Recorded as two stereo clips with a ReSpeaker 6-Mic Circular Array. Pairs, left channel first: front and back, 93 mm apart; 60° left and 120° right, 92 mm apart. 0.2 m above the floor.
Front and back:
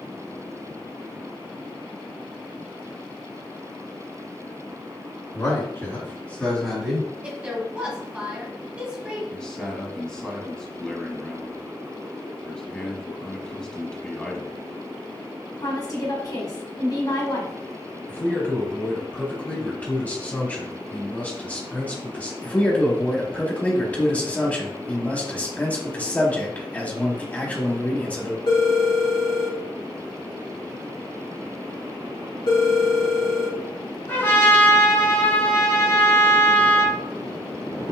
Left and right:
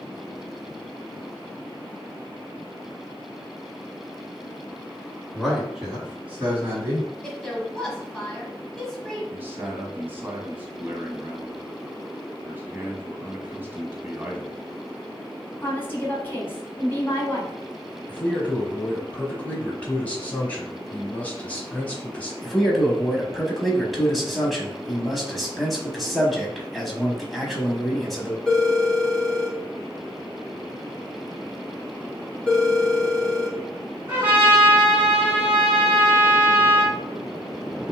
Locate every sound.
5.3 s a man speaking: 30° right, 2 m; by 7.1 s 105° right, 1.8 m
7.2 s a woman speaking: 135° left, 1.2 m
9.3 s a man speaking: 75° right, 1.2 m
15.6 s a woman speaking: straight ahead, 1.6 m
18.1 s a man speaking: 25° left, 1.2 m
22.4 s a man speaking: 30° right, 1.0 m
28.5 s a phone ringing: 15° right, 1.7 m
34.1 s a trumpet: 55° right, 1.9 m